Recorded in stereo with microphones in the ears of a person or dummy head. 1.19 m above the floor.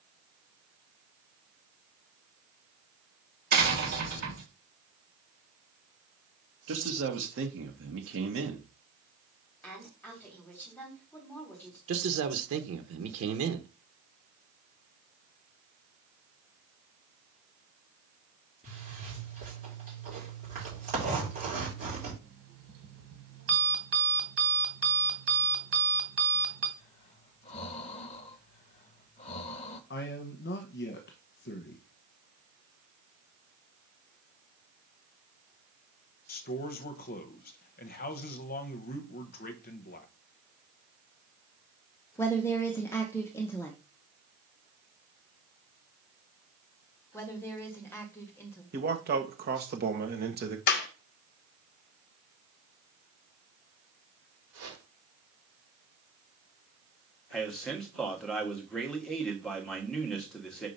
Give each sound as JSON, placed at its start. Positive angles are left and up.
{"t": 3.5, "sound": "a door slam", "side_deg": -50, "distance_m": 4.0}
{"t": 6.7, "sound": "a man speaking", "side_deg": -65, "distance_m": 1.7}
{"t": 9.6, "sound": "a woman speaking", "side_deg": 10, "distance_m": 3.0}
{"t": 11.9, "sound": "a man speaking", "side_deg": -75, "distance_m": 1.2}
{"t": 18.6, "sound": "a zipper", "side_deg": -40, "distance_m": 4.5}
{"t": 22.2, "sound": "an alarm clock", "side_deg": -60, "distance_m": 1.7}
{"t": 26.8, "sound": "breathing", "side_deg": 35, "distance_m": 0.9}
{"t": 29.9, "sound": "a man speaking", "side_deg": 55, "distance_m": 1.0}
{"t": 36.3, "sound": "a man speaking", "side_deg": 45, "distance_m": 1.0}
{"t": 42.2, "sound": "a woman speaking", "side_deg": 10, "distance_m": 0.7}
{"t": 47.1, "sound": "a woman speaking", "side_deg": 10, "distance_m": 1.5}
{"t": 48.7, "sound": "a man speaking", "side_deg": -45, "distance_m": 1.3}
{"t": 50.7, "sound": "a clap", "side_deg": 60, "distance_m": 0.7}
{"t": 54.5, "sound": "a whoosh", "side_deg": -75, "distance_m": 3.5}
{"t": 57.3, "sound": "a man speaking", "side_deg": 5, "distance_m": 1.4}